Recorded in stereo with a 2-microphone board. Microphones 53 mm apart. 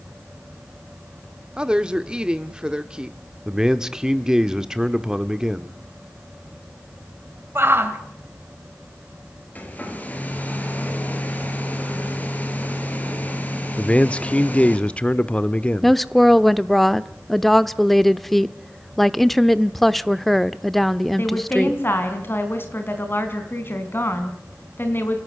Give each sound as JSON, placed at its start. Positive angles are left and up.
{"t": 1.6, "sound": "a woman speaking", "side_deg": -15, "distance_m": 1.1}
{"t": 3.5, "sound": "a man speaking", "side_deg": -10, "distance_m": 1.2}
{"t": 7.5, "sound": "a shout", "side_deg": -50, "distance_m": 3.0}
{"t": 9.6, "sound": "a hair dryer", "side_deg": 30, "distance_m": 4.0}
{"t": 13.8, "sound": "a man speaking", "side_deg": 25, "distance_m": 1.0}
{"t": 15.8, "sound": "a woman speaking", "side_deg": 5, "distance_m": 0.8}
{"t": 21.2, "sound": "a woman speaking", "side_deg": 45, "distance_m": 4.5}